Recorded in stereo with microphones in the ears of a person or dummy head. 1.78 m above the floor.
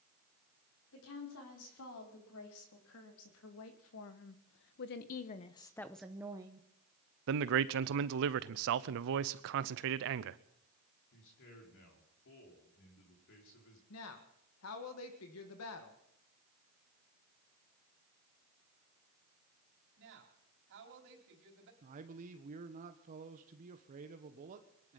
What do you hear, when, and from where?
0.9 s a woman speaking: 75° left (ahead or behind), 4.5 m; by 6.7 s 30° right (ahead or behind), 1.2 m
7.3 s a man speaking: 60° right (ahead or behind), 0.7 m
11.1 s a man speaking: 65° left (ahead or behind), 4.5 m
13.9 s a woman speaking: 75° left (ahead or behind), 1.8 m
20.0 s a woman speaking: 70° right (ahead or behind), 4 m
21.8 s a man speaking: 45° right (ahead or behind), 1.1 m